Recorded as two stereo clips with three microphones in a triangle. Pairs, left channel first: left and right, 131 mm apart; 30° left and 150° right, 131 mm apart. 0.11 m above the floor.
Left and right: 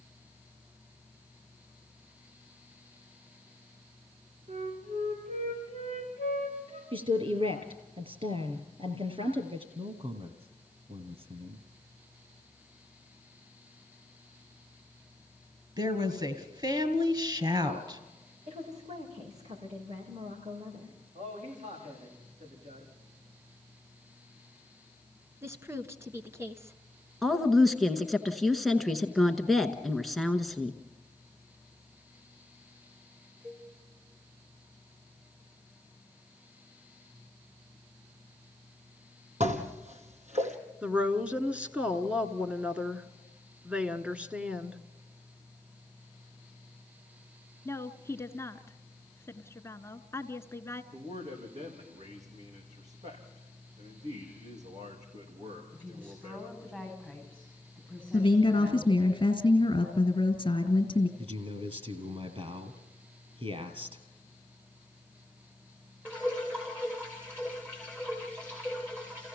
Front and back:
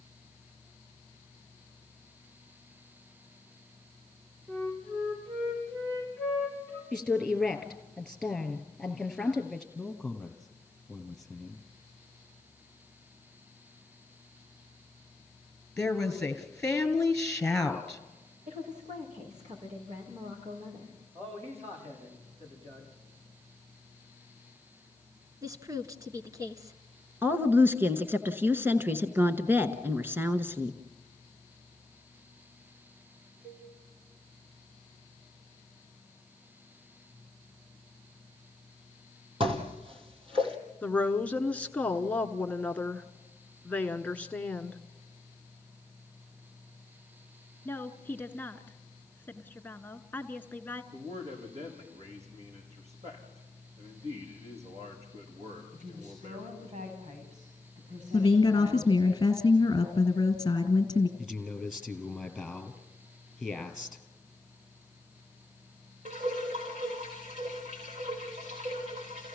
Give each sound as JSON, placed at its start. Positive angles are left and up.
{"t": 4.5, "sound": "a flute", "azimuth_deg": -95, "distance_m": 9.0}
{"t": 6.9, "sound": "a woman speaking", "azimuth_deg": -60, "distance_m": 3.0}
{"t": 9.8, "sound": "a man speaking", "azimuth_deg": -60, "distance_m": 2.0}
{"t": 15.8, "sound": "a woman speaking", "azimuth_deg": -55, "distance_m": 2.0}
{"t": 18.5, "sound": "a woman speaking", "azimuth_deg": -120, "distance_m": 7.5}
{"t": 21.1, "sound": "a man speaking", "azimuth_deg": -110, "distance_m": 10.0}
{"t": 25.4, "sound": "a woman speaking", "azimuth_deg": -135, "distance_m": 1.1}
{"t": 27.2, "sound": "a woman speaking", "azimuth_deg": 180, "distance_m": 1.1}
{"t": 33.4, "sound": "a cowbell", "azimuth_deg": -160, "distance_m": 5.5}
{"t": 39.4, "sound": "dishes clattering", "azimuth_deg": -110, "distance_m": 2.5}
{"t": 40.8, "sound": "a woman speaking", "azimuth_deg": -30, "distance_m": 1.1}
{"t": 47.6, "sound": "a woman speaking", "azimuth_deg": 75, "distance_m": 1.1}
{"t": 50.9, "sound": "a man speaking", "azimuth_deg": -115, "distance_m": 6.5}
{"t": 55.7, "sound": "a woman speaking", "azimuth_deg": -170, "distance_m": 9.5}
{"t": 58.1, "sound": "a woman speaking", "azimuth_deg": 70, "distance_m": 2.0}
{"t": 61.2, "sound": "a man speaking", "azimuth_deg": -60, "distance_m": 2.5}
{"t": 66.0, "sound": "dripping", "azimuth_deg": -165, "distance_m": 7.5}